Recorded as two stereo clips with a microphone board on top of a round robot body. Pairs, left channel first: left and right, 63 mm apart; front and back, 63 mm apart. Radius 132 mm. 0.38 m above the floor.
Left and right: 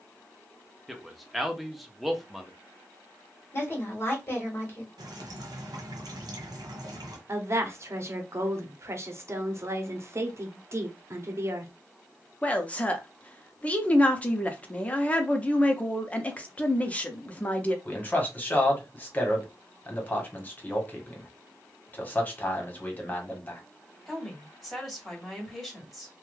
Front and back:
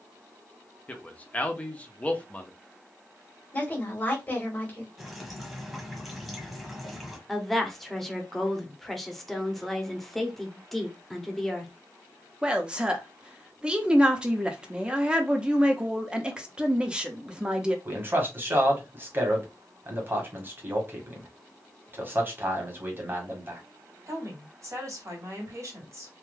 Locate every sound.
0.9 s a man speaking: 5° right, 0.9 m
3.5 s a woman speaking: 55° left, 1.7 m
5.0 s dripping: 95° right, 1.0 m
7.3 s a woman speaking: 85° right, 1.0 m
12.4 s a woman speaking: 125° left, 0.9 m
17.9 s a man speaking: 140° left, 1.4 m
24.1 s a woman speaking: 175° left, 2.0 m